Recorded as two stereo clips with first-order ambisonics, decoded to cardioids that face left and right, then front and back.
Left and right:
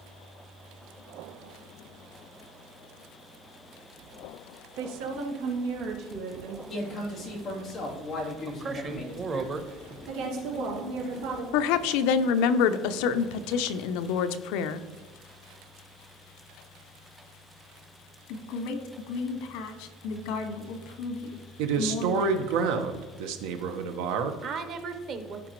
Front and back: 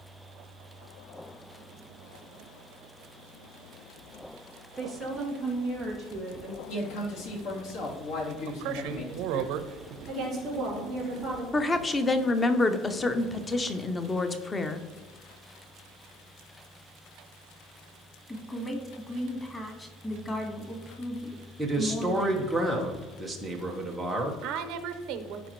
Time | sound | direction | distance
4.8 | a woman speaking | 90° right | 1.2 m
6.7 | a man speaking | 15° left | 3 m
8.5 | a man speaking | 155° right | 0.9 m
10.1 | a woman speaking | 105° right | 4.5 m
11.5 | a woman speaking | 75° left | 0.7 m
18.3 | a woman speaking | 75° left | 1.5 m
21.6 | a man speaking | 95° right | 1.2 m
24.4 | a woman speaking | 145° right | 1.0 m